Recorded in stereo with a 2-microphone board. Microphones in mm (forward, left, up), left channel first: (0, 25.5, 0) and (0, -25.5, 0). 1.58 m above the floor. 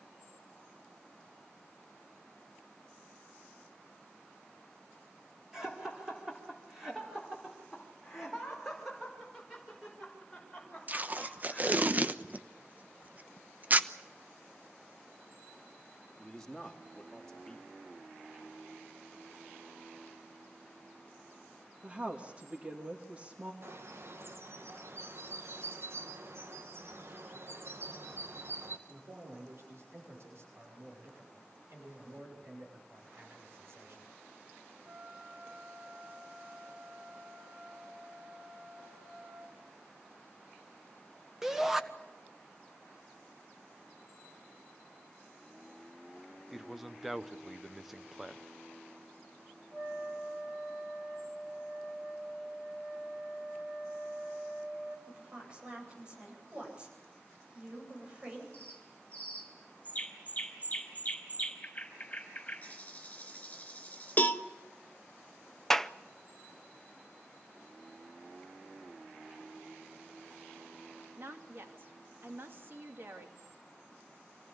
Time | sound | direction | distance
5.5 | laughter | 15° right (ahead or behind) | 3.5 m
10.9 | tape being pulled | 35° right (ahead or behind) | 0.9 m
16.2 | a man speaking | 15° left (ahead or behind) | 2.5 m
21.8 | a woman speaking | 30° right (ahead or behind) | 2.5 m
23.6 | a bird | 60° right (ahead or behind) | 1.7 m
28.9 | a man speaking | 60° right (ahead or behind) | 6 m
34.9 | a flute | 75° right (ahead or behind) | 5.5 m
41.4 | a shout | 10° right (ahead or behind) | 1.7 m
46.5 | a man speaking | 5° right (ahead or behind) | 0.9 m
49.7 | a flute | 45° right (ahead or behind) | 4 m
55.1 | a woman speaking | 20° right (ahead or behind) | 9 m
58.5 | a bird | 30° left (ahead or behind) | 5 m
64.2 | a cowbell | 40° left (ahead or behind) | 1.0 m
65.7 | a clap | 10° left (ahead or behind) | 0.6 m
71.2 | a woman speaking | 50° right (ahead or behind) | 3 m